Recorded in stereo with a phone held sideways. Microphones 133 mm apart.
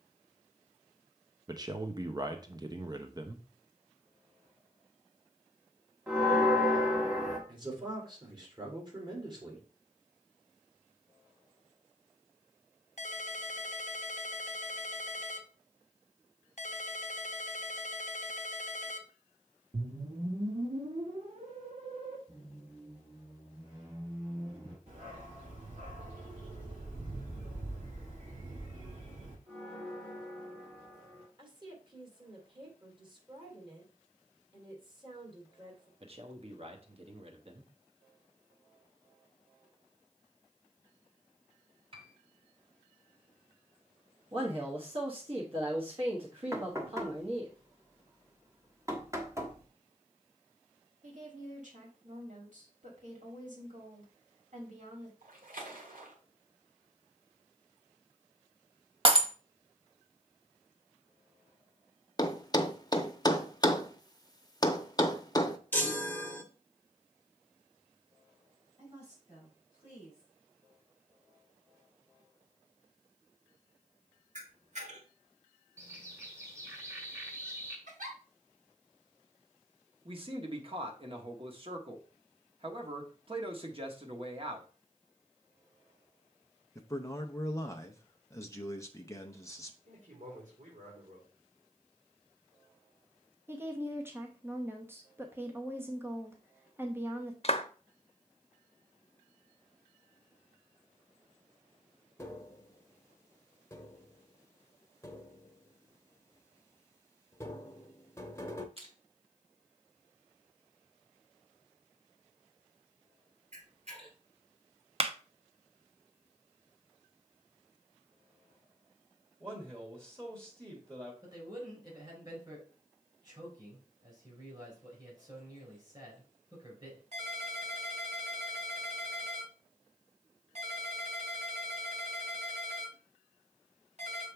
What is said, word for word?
But shall we be right in getting rid of them? As a fox, I struggle tremendously. In the paper describing it, and it sounded dreadful. But shall we be right in getting rid of them? One hill was so steep that I was fain to creep up upon my knee. He gave neither check nor notes, but paid always in gold, and beyond the go, please. We seem to be caught in a hopeless circle. However, Plato suggested a way out. If Bernard were alive, as Julius began to suspect. In a few moments, we were on the road. He gave neither check nor notes, but paid always in gold, and beyond the One hill was so steep that I... But they wouldn't if it hadn't been for... Choking, as he realized what he had so nearly said, Hooker bit.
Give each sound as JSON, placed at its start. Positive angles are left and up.
{"t": 1.5, "sound": "a man speaking", "side_deg": -30, "distance_m": 0.7}
{"t": 6.1, "sound": "a bell", "side_deg": -15, "distance_m": 1.9}
{"t": 7.5, "sound": "a man speaking", "side_deg": -35, "distance_m": 2.5}
{"t": 13.0, "sound": "a ringtone", "side_deg": 65, "distance_m": 0.8}
{"t": 19.7, "sound": "a whoosh", "side_deg": -55, "distance_m": 1.2}
{"t": 22.3, "sound": "a squeak", "side_deg": -35, "distance_m": 3.5}
{"t": 24.9, "sound": "a dog barking", "side_deg": -55, "distance_m": 4.0}
{"t": 29.5, "sound": "a bell", "side_deg": -40, "distance_m": 2.5}
{"t": 31.4, "sound": "a woman speaking", "side_deg": -35, "distance_m": 2.5}
{"t": 36.0, "sound": "a man speaking", "side_deg": -45, "distance_m": 1.1}
{"t": 41.9, "sound": "a piano", "side_deg": -40, "distance_m": 2.0}
{"t": 44.3, "sound": "a man speaking", "side_deg": -40, "distance_m": 1.3}
{"t": 46.5, "sound": "knocking", "side_deg": -20, "distance_m": 1.3}
{"t": 51.0, "sound": "a woman speaking", "side_deg": -65, "distance_m": 2.5}
{"t": 55.2, "sound": "a splash", "side_deg": -90, "distance_m": 1.6}
{"t": 59.0, "sound": "breaking glass", "side_deg": -40, "distance_m": 1.3}
{"t": 62.2, "sound": "a thud", "side_deg": 30, "distance_m": 0.6}
{"t": 65.7, "sound": "a chime", "side_deg": 15, "distance_m": 0.8}
{"t": 68.8, "sound": "a woman speaking", "side_deg": -55, "distance_m": 4.5}
{"t": 74.3, "sound": "a camera shutter", "side_deg": -55, "distance_m": 2.0}
{"t": 75.8, "sound": "a bird", "side_deg": -20, "distance_m": 1.6}
{"t": 77.9, "sound": "a giggle", "side_deg": -75, "distance_m": 2.5}
{"t": 80.0, "sound": "a man speaking", "side_deg": -40, "distance_m": 1.2}
{"t": 86.8, "sound": "a man speaking", "side_deg": 20, "distance_m": 0.6}
{"t": 89.8, "sound": "a man speaking", "side_deg": -65, "distance_m": 3.0}
{"t": 93.5, "sound": "a woman speaking", "side_deg": -15, "distance_m": 1.0}
{"t": 97.4, "sound": "a clap", "side_deg": 45, "distance_m": 0.7}
{"t": 102.2, "sound": "tapping", "side_deg": 20, "distance_m": 0.8}
{"t": 108.8, "sound": "crushing", "side_deg": -45, "distance_m": 1.7}
{"t": 113.5, "sound": "a camera shutter", "side_deg": -55, "distance_m": 2.5}
{"t": 115.0, "sound": "a clap", "side_deg": -45, "distance_m": 0.6}
{"t": 119.4, "sound": "a man speaking", "side_deg": -20, "distance_m": 1.5}
{"t": 121.2, "sound": "a man speaking", "side_deg": -30, "distance_m": 4.0}
{"t": 127.1, "sound": "a ringtone", "side_deg": -55, "distance_m": 3.5}